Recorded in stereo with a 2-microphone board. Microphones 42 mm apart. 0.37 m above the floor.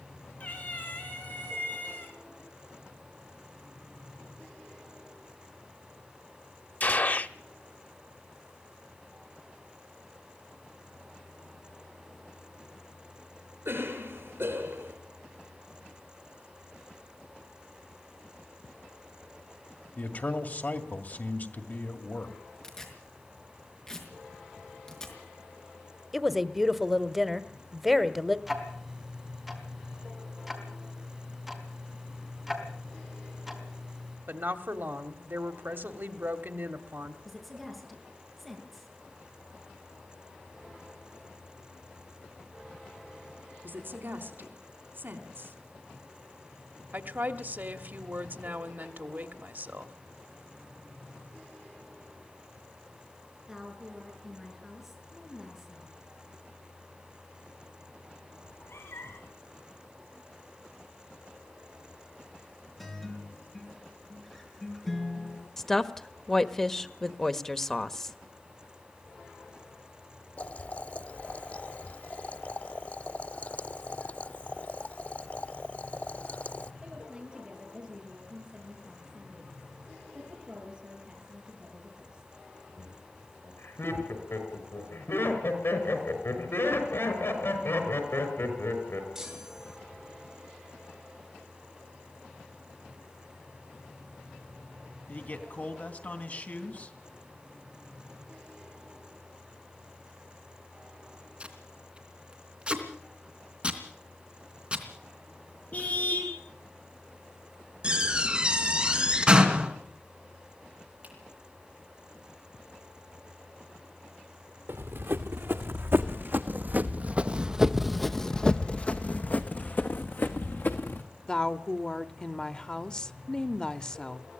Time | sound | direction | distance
0.4 | a cat meowing | 45° left (ahead or behind) | 4 m
6.8 | a gunshot | 50° left (ahead or behind) | 0.9 m
13.7 | a cough | 70° right (ahead or behind) | 6.5 m
20.0 | a man speaking | 45° left (ahead or behind) | 2 m
22.6 | tearing paper | 15° left (ahead or behind) | 5.5 m
26.1 | a woman speaking | centre (ahead or behind) | 0.9 m
28.5 | ticking | 5° right (ahead or behind) | 3.5 m
34.3 | a woman speaking | 55° right (ahead or behind) | 1.7 m
37.2 | a woman speaking | centre (ahead or behind) | 6.5 m
43.6 | a woman speaking | 60° right (ahead or behind) | 3.5 m
46.9 | a woman speaking | 45° right (ahead or behind) | 1.6 m
53.5 | a woman speaking | 5° right (ahead or behind) | 6.5 m
58.4 | a cat meowing | 90° left | 7.5 m
62.8 | a guitar | 5° left (ahead or behind) | 6 m
65.6 | a woman speaking | 10° left (ahead or behind) | 1.1 m
70.4 | boiling | 45° left (ahead or behind) | 0.7 m
76.8 | a woman speaking | 20° right (ahead or behind) | 9.5 m
82.8 | laughter | 75° left (ahead or behind) | 6.5 m
89.2 | a chime | 10° right (ahead or behind) | 7 m
95.1 | a man speaking | 40° left (ahead or behind) | 2.5 m
101.4 | tape being pulled | 25° right (ahead or behind) | 3 m
105.7 | a car horn | 40° left (ahead or behind) | 7 m
107.8 | a door slam | 25° right (ahead or behind) | 2.5 m
111.0 | a finger snap | 40° right (ahead or behind) | 7.5 m
114.7 | running footsteps | 75° right (ahead or behind) | 2 m
121.3 | a woman speaking | 25° left (ahead or behind) | 0.8 m